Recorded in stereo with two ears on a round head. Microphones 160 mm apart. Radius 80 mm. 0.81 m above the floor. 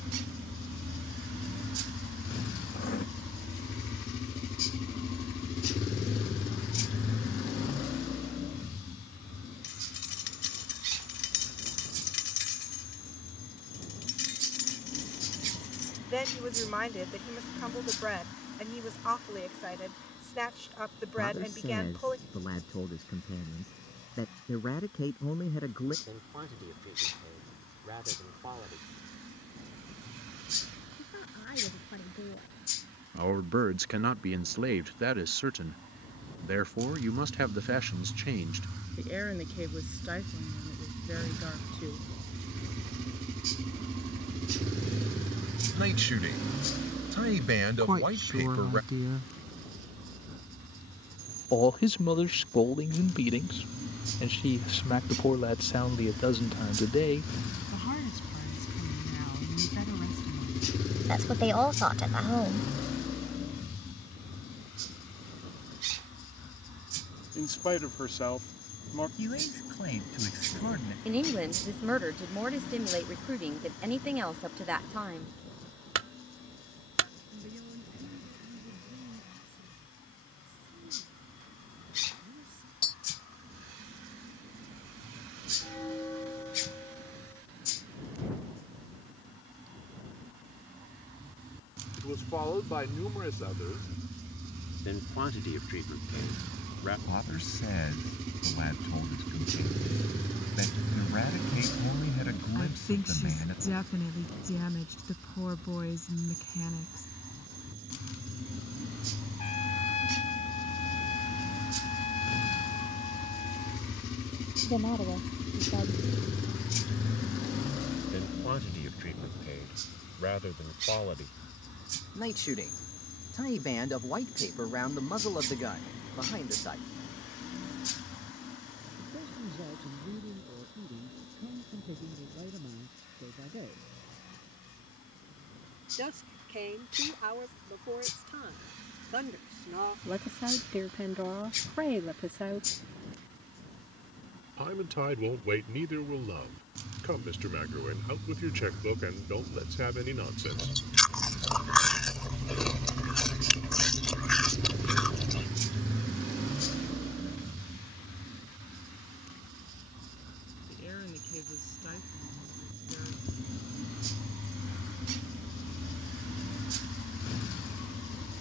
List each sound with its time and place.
2.7 s writing: 50° left (ahead or behind)
9.6 s cutlery clinking: 65° left (ahead or behind)
16.1 s a woman speaking: centre (ahead or behind)
21.2 s a man speaking: 20° left (ahead or behind)
26.1 s a man speaking: 25° right (ahead or behind)
31.0 s a woman speaking: 70° left (ahead or behind)
33.1 s a man speaking: 60° right (ahead or behind)
39.0 s a woman speaking: 5° right (ahead or behind)
45.7 s a man speaking: 70° right (ahead or behind)
47.8 s a woman speaking: 25° right (ahead or behind)
51.5 s a man speaking: 30° left (ahead or behind)
57.7 s a woman speaking: 70° left (ahead or behind)
61.1 s a woman speaking: 5° right (ahead or behind)
67.3 s a man speaking: 25° left (ahead or behind)
69.2 s a man speaking: 80° left
71.0 s a woman speaking: 10° right (ahead or behind)
76.0 s a clunk: 80° right
77.3 s a woman speaking: 50° right (ahead or behind)
82.8 s tapping: 30° left (ahead or behind)
85.6 s a bell: 15° left (ahead or behind)
92.0 s a man speaking: 15° left (ahead or behind)
94.8 s a man speaking: 70° left (ahead or behind)
97.1 s a man speaking: 70° left (ahead or behind)
102.5 s a woman speaking: 15° left (ahead or behind)
109.4 s a trumpet: 35° left (ahead or behind)
114.6 s a woman speaking: 30° left (ahead or behind)
118.1 s a man speaking: 55° left (ahead or behind)
122.2 s a man speaking: 20° left (ahead or behind)
129.0 s a man speaking: 25° right (ahead or behind)
136.0 s a woman speaking: 50° right (ahead or behind)
140.1 s a woman speaking: 10° right (ahead or behind)
144.6 s a man speaking: 55° right (ahead or behind)
150.4 s chewing: 5° left (ahead or behind)
160.7 s a woman speaking: 45° left (ahead or behind)
163.3 s tapping: 45° left (ahead or behind)